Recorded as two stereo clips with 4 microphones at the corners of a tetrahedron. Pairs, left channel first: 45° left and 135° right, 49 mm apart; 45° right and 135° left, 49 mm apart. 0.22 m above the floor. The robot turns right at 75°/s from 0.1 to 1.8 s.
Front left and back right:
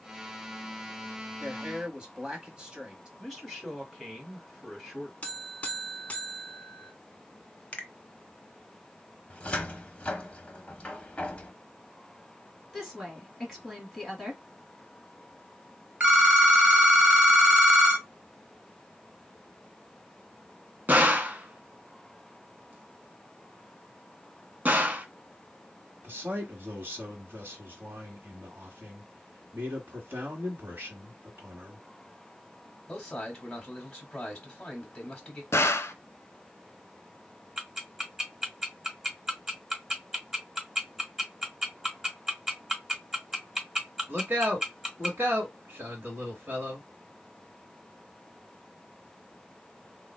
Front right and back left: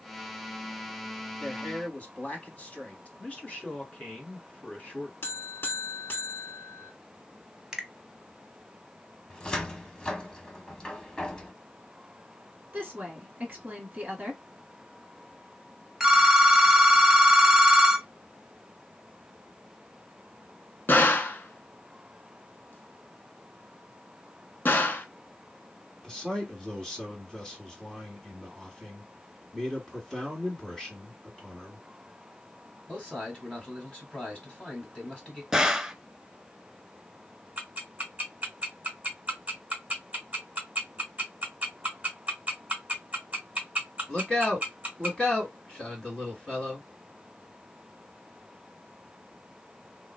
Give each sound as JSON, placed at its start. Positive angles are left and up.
{"t": 1.4, "sound": "a man speaking", "azimuth_deg": -100, "distance_m": 1.1}
{"t": 3.2, "sound": "a man speaking", "azimuth_deg": -40, "distance_m": 1.2}
{"t": 5.2, "sound": "a buzzer", "azimuth_deg": -10, "distance_m": 0.7}
{"t": 7.7, "sound": "a finger snap", "azimuth_deg": 60, "distance_m": 0.8}
{"t": 9.3, "sound": "a cupboard door", "azimuth_deg": 10, "distance_m": 0.6}
{"t": 12.7, "sound": "a woman speaking", "azimuth_deg": 125, "distance_m": 1.4}
{"t": 16.0, "sound": "a phone ringing", "azimuth_deg": -155, "distance_m": 0.7}
{"t": 20.9, "sound": "a gunshot", "azimuth_deg": -85, "distance_m": 0.7}
{"t": 26.0, "sound": "a man speaking", "azimuth_deg": -130, "distance_m": 1.3}
{"t": 32.9, "sound": "a man speaking", "azimuth_deg": -15, "distance_m": 1.3}
{"t": 35.5, "sound": "a gunshot", "azimuth_deg": 55, "distance_m": 0.6}
{"t": 37.6, "sound": "ticking", "azimuth_deg": 160, "distance_m": 1.6}
{"t": 44.1, "sound": "a man speaking", "azimuth_deg": -115, "distance_m": 1.4}